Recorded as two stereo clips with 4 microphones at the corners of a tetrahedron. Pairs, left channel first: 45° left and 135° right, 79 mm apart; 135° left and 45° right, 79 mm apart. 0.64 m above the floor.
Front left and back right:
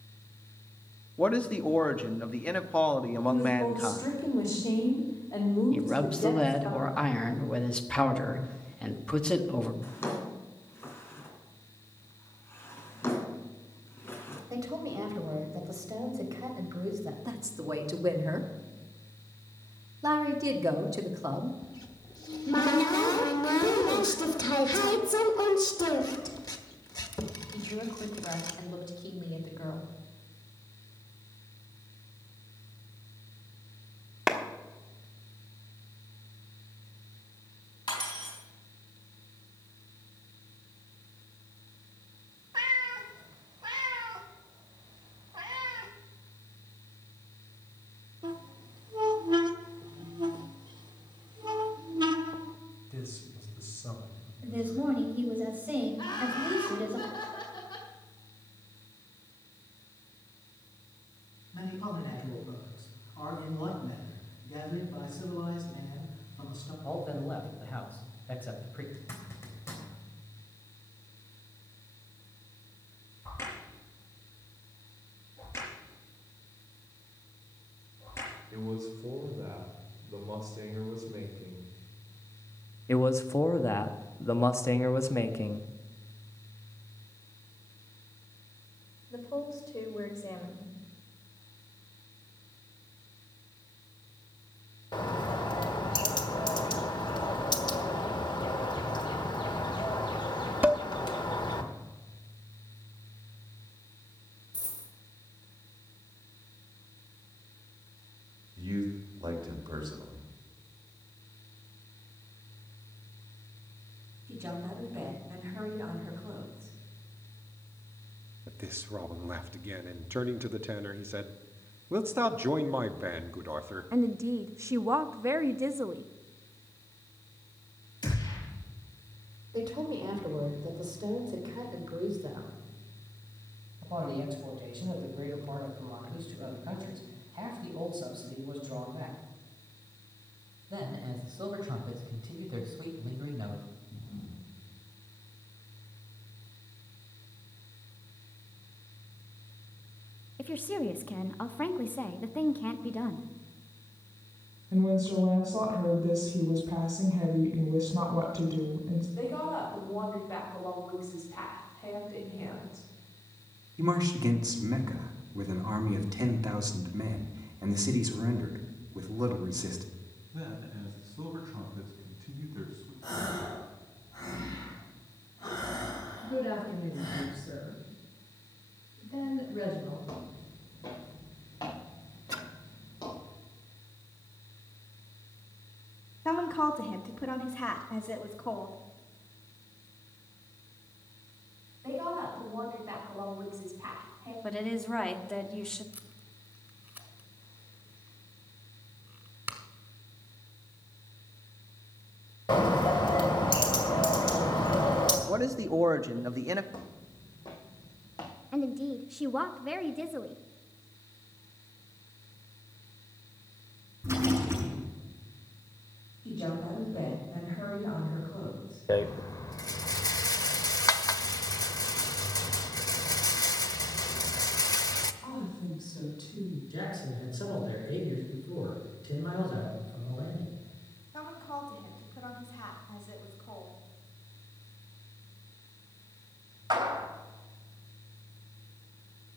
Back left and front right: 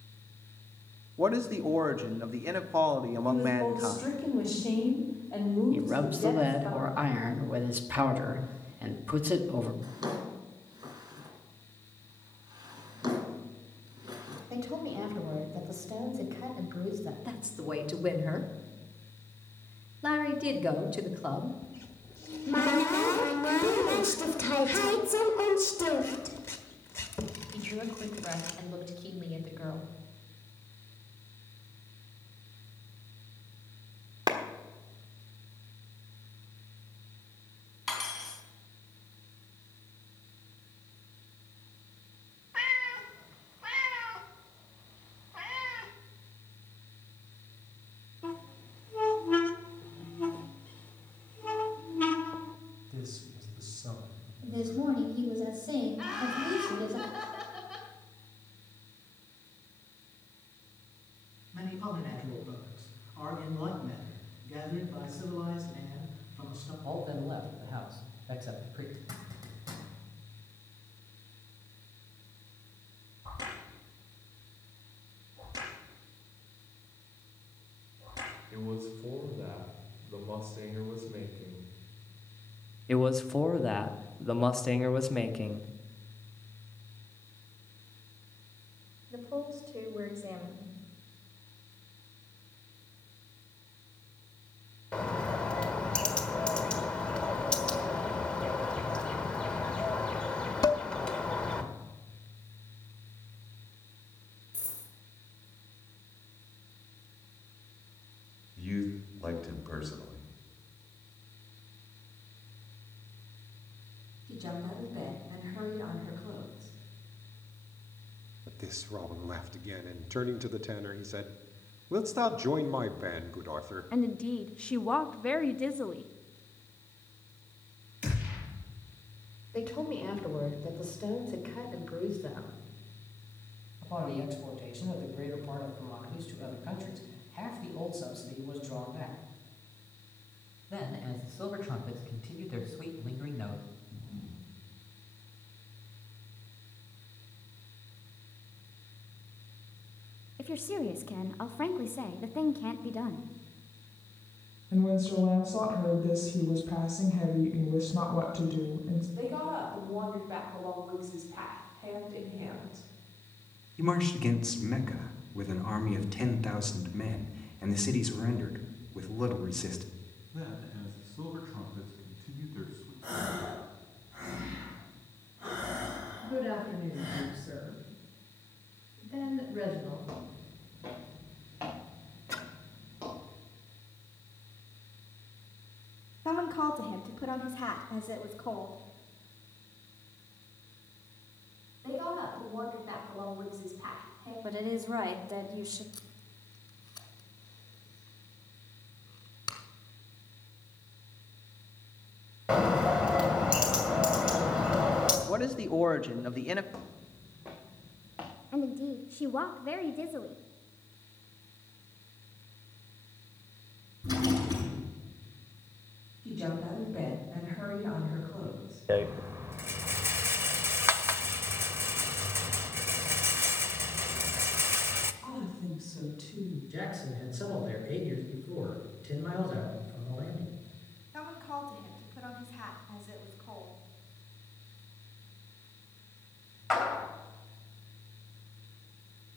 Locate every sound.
1.2 s a man speaking: 20° right, 0.9 m
3.3 s a woman speaking: 55° left, 2.5 m
5.7 s a man speaking: 15° right, 1.2 m
9.8 s a drawer: 15° right, 2 m
14.5 s a woman speaking: 95° right, 3 m
17.2 s a woman speaking: 115° right, 1.6 m
21.6 s a cupboard door: 75° left, 1.2 m
27.5 s a woman speaking: 55° left, 3 m
34.3 s a clap: 55° right, 1.4 m
37.9 s cutlery clinking: 40° left, 3 m
42.5 s a cat meowing: 120° right, 1.4 m
48.2 s a squeak: 155° right, 0.8 m
52.9 s a man speaking: 15° right, 3 m
54.4 s a woman speaking: 70° right, 3.5 m
56.0 s laughter: 35° left, 2.5 m
61.5 s a man speaking: 30° left, 5.5 m
66.8 s a man speaking: 20° right, 3 m
68.9 s a zipper: 10° right, 3.5 m
73.2 s a crack: 10° right, 6 m
78.5 s a man speaking: 100° right, 2 m
82.9 s a man speaking: 55° left, 0.8 m
89.1 s a woman speaking: 5° left, 2.5 m
94.9 s a bird: 55° left, 1.3 m
100.6 s dishes clattering: 160° left, 1.0 m
104.5 s a dropped coin: 20° left, 4 m
108.6 s a man speaking: 135° right, 2.5 m
114.3 s a woman speaking: 80° right, 4.5 m
118.5 s a man speaking: 85° right, 0.8 m
123.9 s a woman speaking: 160° right, 0.6 m
128.0 s a gunshot: 25° left, 7.5 m
129.5 s a woman speaking: 155° right, 2.5 m
133.8 s a man speaking: 140° right, 4 m
140.7 s a man speaking: 145° right, 3.5 m
143.9 s breathing: 45° left, 2.5 m
150.4 s a woman speaking: 95° left, 0.9 m
154.7 s a woman speaking: 170° right, 2 m
159.2 s a woman speaking: straight ahead, 4 m
163.8 s a man speaking: 145° right, 1.8 m
170.3 s a man speaking: 100° right, 4 m
173.0 s a gasp: 20° left, 7 m
176.2 s a woman speaking: 25° left, 6.5 m
180.1 s footsteps: 5° left, 7 m; by 183.2 s 20° left, 7.5 m
182.3 s a splash: 175° right, 1.2 m
186.2 s a woman speaking: 90° left, 1.0 m
191.8 s a woman speaking: 90° right, 6 m
194.4 s a woman speaking: 35° right, 1.3 m
195.9 s tape being pulled: 160° left, 1.3 m
202.5 s a bird: 30° left, 2.5 m
205.3 s a man speaking: 155° right, 0.7 m
206.7 s footsteps: 45° left, 2.5 m; by 208.4 s 20° left, 2.5 m
208.5 s a woman speaking: 140° left, 0.6 m
214.0 s a rattle: 85° right, 7 m
216.2 s a woman speaking: 45° left, 4.5 m
218.9 s a rattle: 10° left, 0.6 m
225.2 s a woman speaking: 50° left, 5 m
226.7 s a man speaking: 35° left, 7.5 m
231.1 s a woman speaking: 40° left, 3.5 m
236.7 s a clap: 135° right, 3 m